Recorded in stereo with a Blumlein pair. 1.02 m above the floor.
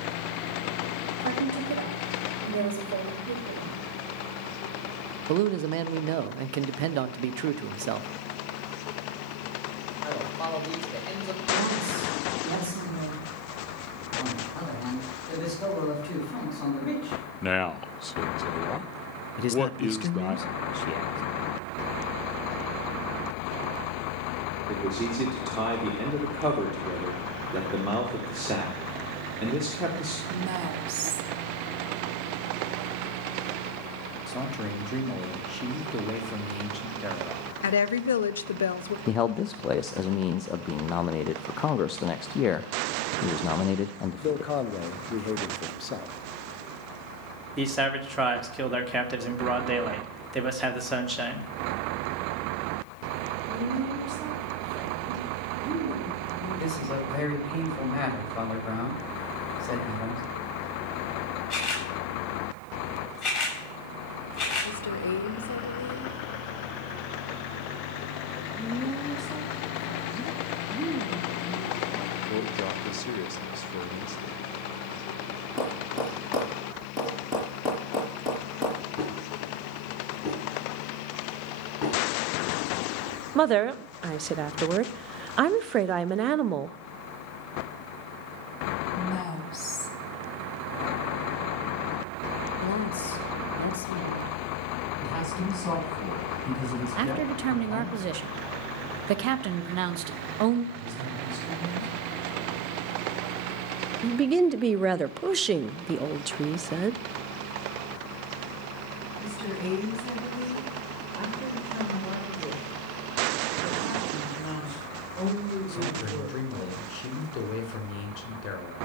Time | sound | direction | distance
1.2 | a woman speaking | 60° right | 3 m
5.3 | a man speaking | 50° right | 0.7 m
10.0 | a man speaking | 5° left | 5 m
11.5 | a woman speaking | 55° right | 3 m
14.2 | a man speaking | 10° left | 9.5 m
17.4 | a man speaking | 15° left | 0.6 m
19.4 | a man speaking | 45° left | 0.7 m
24.7 | a man speaking | 10° right | 2.5 m
30.3 | a woman speaking | 50° right | 1.8 m
34.3 | a man speaking | straight ahead | 2.5 m
37.6 | a woman speaking | 70° left | 0.6 m
39.1 | a man speaking | 25° left | 0.5 m
44.2 | a man speaking | 30° left | 0.9 m
47.6 | a man speaking | 10° right | 2 m
53.5 | a woman speaking | 20° right | 3.5 m
56.6 | a man speaking | 20° left | 6.5 m
61.5 | a camera shutter | 20° left | 8.5 m
64.6 | a woman speaking | 70° left | 0.9 m
68.6 | a woman speaking | straight ahead | 1.7 m
72.3 | a man speaking | 45° left | 1.2 m
75.6 | tapping | straight ahead | 7 m
79.0 | dishes clattering | 25° left | 8 m
83.3 | a woman speaking | 35° right | 0.6 m
88.9 | a woman speaking | 35° left | 8 m
92.6 | a woman speaking | 70° left | 0.8 m
95.0 | a man speaking | 25° left | 7.5 m
97.0 | a man speaking | 45° right | 0.8 m
100.8 | a man speaking | 45° right | 4 m
104.0 | a woman speaking | 20° right | 0.5 m
109.2 | a woman speaking | 25° left | 8.5 m
111.2 | a man speaking | 20° right | 3 m
115.7 | a man speaking | 40° left | 3.5 m